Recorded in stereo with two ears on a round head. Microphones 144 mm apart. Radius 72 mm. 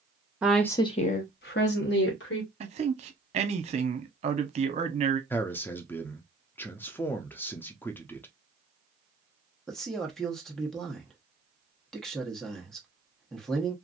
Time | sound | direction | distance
0.4 | a woman speaking | 10° right (ahead or behind) | 0.6 m
2.6 | a man speaking | 40° right (ahead or behind) | 0.7 m
5.3 | a man speaking | 10° left (ahead or behind) | 0.5 m
9.7 | a man speaking | 5° left (ahead or behind) | 1.0 m